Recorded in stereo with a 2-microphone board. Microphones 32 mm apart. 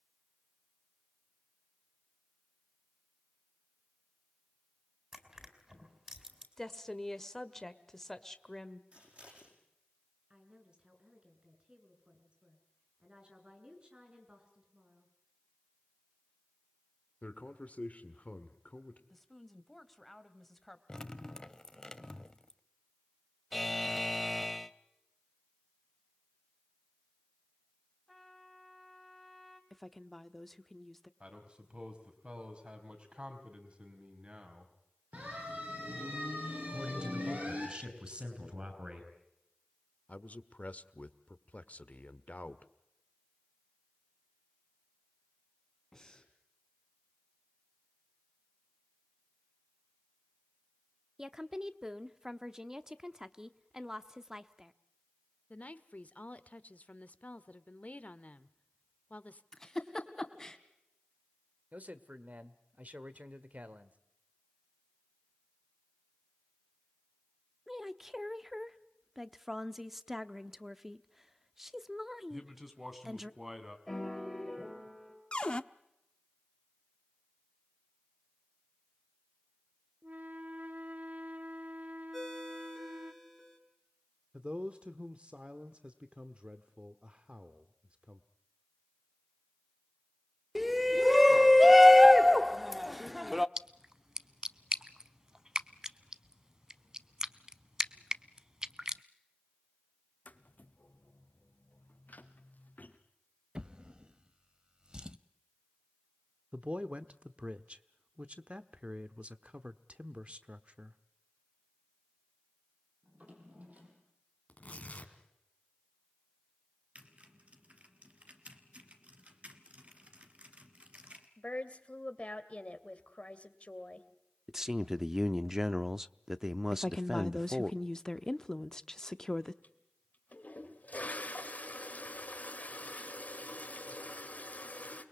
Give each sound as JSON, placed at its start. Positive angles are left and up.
{"t": 5.1, "sound": "crushing", "side_deg": -20, "distance_m": 4.5}
{"t": 6.6, "sound": "a woman speaking", "side_deg": 15, "distance_m": 1.4}
{"t": 8.9, "sound": "scissors", "side_deg": -45, "distance_m": 7.5}
{"t": 10.3, "sound": "a woman speaking", "side_deg": -35, "distance_m": 6.5}
{"t": 17.2, "sound": "a man speaking", "side_deg": 55, "distance_m": 1.9}
{"t": 19.1, "sound": "a woman speaking", "side_deg": 10, "distance_m": 2.5}
{"t": 20.9, "sound": "dripping", "side_deg": 20, "distance_m": 0.9}
{"t": 23.5, "sound": "a buzzer", "side_deg": 5, "distance_m": 0.9}
{"t": 28.1, "sound": "a trumpet", "side_deg": 0, "distance_m": 3.5}
{"t": 29.7, "sound": "a woman speaking", "side_deg": 5, "distance_m": 1.1}
{"t": 31.2, "sound": "a man speaking", "side_deg": -35, "distance_m": 4.0}
{"t": 35.1, "sound": "a siren", "side_deg": -65, "distance_m": 9.5}
{"t": 36.7, "sound": "a man speaking", "side_deg": -35, "distance_m": 7.5}
{"t": 40.1, "sound": "a man speaking", "side_deg": 55, "distance_m": 1.5}
{"t": 45.9, "sound": "breathing", "side_deg": 20, "distance_m": 3.5}
{"t": 51.2, "sound": "a woman speaking", "side_deg": -20, "distance_m": 0.9}
{"t": 55.5, "sound": "a woman speaking", "side_deg": 55, "distance_m": 1.3}
{"t": 59.5, "sound": "a giggle", "side_deg": 20, "distance_m": 2.0}
{"t": 61.7, "sound": "a man speaking", "side_deg": -60, "distance_m": 1.6}
{"t": 67.7, "sound": "a woman speaking", "side_deg": -10, "distance_m": 0.9}
{"t": 72.3, "sound": "a man speaking", "side_deg": -5, "distance_m": 3.5}
{"t": 73.9, "sound": "a piano", "side_deg": 5, "distance_m": 9.0}
{"t": 75.3, "sound": "a cupboard door", "side_deg": 35, "distance_m": 0.8}
{"t": 80.0, "sound": "a flute", "side_deg": -60, "distance_m": 0.9}
{"t": 82.1, "sound": "a ringtone", "side_deg": 5, "distance_m": 5.0}
{"t": 84.3, "sound": "a man speaking", "side_deg": -40, "distance_m": 1.2}
{"t": 90.5, "sound": "a shout", "side_deg": -5, "distance_m": 0.8}
{"t": 93.6, "sound": "a splash", "side_deg": -25, "distance_m": 0.8}
{"t": 100.2, "sound": "footsteps", "side_deg": 70, "distance_m": 1.4}
{"t": 103.5, "sound": "a drawer", "side_deg": -30, "distance_m": 0.7}
{"t": 106.5, "sound": "a man speaking", "side_deg": -45, "distance_m": 1.0}
{"t": 113.0, "sound": "a drawer", "side_deg": -55, "distance_m": 5.5}
{"t": 114.5, "sound": "tearing paper", "side_deg": 55, "distance_m": 3.5}
{"t": 117.0, "sound": "typing on a keyboard", "side_deg": -50, "distance_m": 2.5}
{"t": 121.4, "sound": "a woman speaking", "side_deg": 45, "distance_m": 2.5}
{"t": 124.5, "sound": "a man speaking", "side_deg": -15, "distance_m": 0.6}
{"t": 126.7, "sound": "a woman speaking", "side_deg": 20, "distance_m": 0.8}
{"t": 129.6, "sound": "a toilet flushing", "side_deg": 65, "distance_m": 2.5}